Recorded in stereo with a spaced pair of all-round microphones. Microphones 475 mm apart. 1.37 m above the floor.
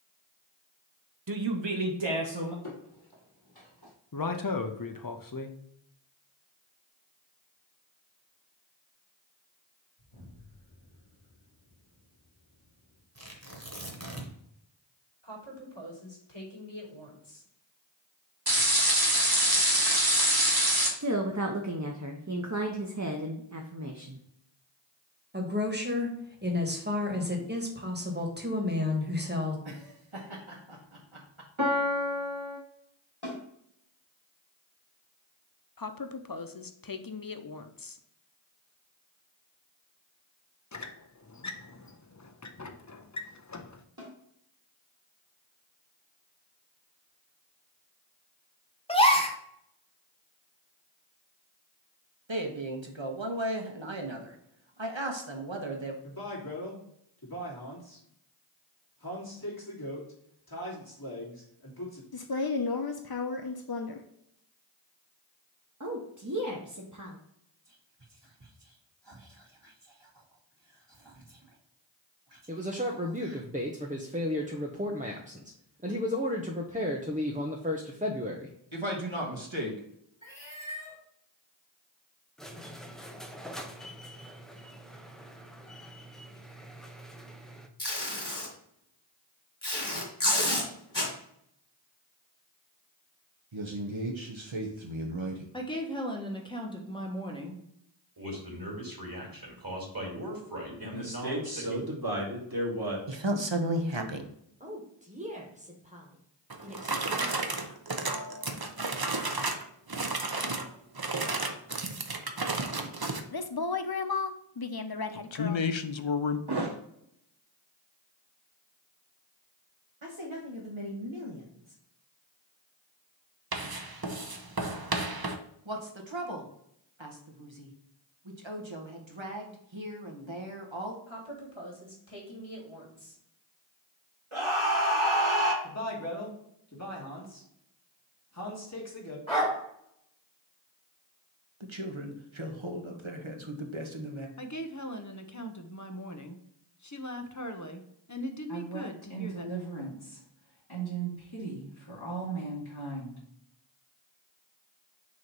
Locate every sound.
1.3 s a man speaking: 45° right (ahead or behind), 0.6 m; by 2.5 s 60° right (ahead or behind), 1.2 m
2.6 s footsteps: 50° left (ahead or behind), 2.5 m
4.1 s a man speaking: 45° left (ahead or behind), 0.6 m
10.0 s an explosion: 75° left (ahead or behind), 2 m
13.2 s tearing paper: 30° right (ahead or behind), 1.8 m
15.2 s a woman speaking: 60° left (ahead or behind), 3 m
18.5 s frying: 50° right (ahead or behind), 1.3 m
21.0 s a woman speaking: 35° right (ahead or behind), 0.7 m
25.3 s a woman speaking: 20° right (ahead or behind), 1.4 m
29.6 s laughter: 75° right (ahead or behind), 1.3 m
31.6 s a piano: 75° right (ahead or behind), 2 m
33.2 s a snare drum: 55° left (ahead or behind), 2.5 m
35.8 s a woman speaking: 45° left (ahead or behind), 0.7 m
40.7 s a squeak: 40° left (ahead or behind), 0.6 m
44.0 s a snare drum: 45° right (ahead or behind), 1.8 m
48.9 s a gasp: 10° left (ahead or behind), 0.8 m
52.3 s a man speaking: 65° right (ahead or behind), 1.1 m
56.0 s a man speaking: 50° left (ahead or behind), 3 m
62.1 s a woman speaking: 50° left (ahead or behind), 0.6 m
65.8 s a woman speaking: 40° right (ahead or behind), 0.9 m
67.7 s whispering: 60° right (ahead or behind), 2 m
72.5 s a man speaking: 15° right (ahead or behind), 0.7 m
78.7 s a man speaking: 75° right (ahead or behind), 1.7 m
80.2 s a cat meowing: 75° left (ahead or behind), 2.5 m
82.4 s a squeak: centre (ahead or behind), 0.6 m
87.8 s tape being pulled: 55° left (ahead or behind), 2.5 m
93.5 s a man speaking: 70° right (ahead or behind), 0.9 m
95.5 s a woman speaking: 10° left (ahead or behind), 1.3 m
98.2 s a man speaking: 45° right (ahead or behind), 2.5 m
100.8 s a man speaking: 50° right (ahead or behind), 1.7 m
103.1 s a man speaking: 65° right (ahead or behind), 0.8 m
104.6 s a woman speaking: 15° right (ahead or behind), 1.2 m
106.5 s a drawer: 50° right (ahead or behind), 0.7 m
113.3 s a woman speaking: 50° left (ahead or behind), 0.7 m
115.2 s a man speaking: 70° left (ahead or behind), 0.6 m
116.5 s a thud: 55° right (ahead or behind), 1.0 m
120.0 s a woman speaking: 85° right, 1.2 m
123.5 s writing: 50° right (ahead or behind), 0.7 m
125.7 s a woman speaking: 70° right (ahead or behind), 1.3 m
131.1 s a woman speaking: 70° left (ahead or behind), 3 m
134.3 s a scream: 75° right (ahead or behind), 2 m
135.6 s a man speaking: 35° left (ahead or behind), 2 m
139.3 s a dog barking: 15° left (ahead or behind), 2 m
141.6 s a man speaking: 70° right (ahead or behind), 1.1 m
144.4 s a woman speaking: 35° left (ahead or behind), 0.9 m
148.5 s a woman speaking: 50° left (ahead or behind), 2 m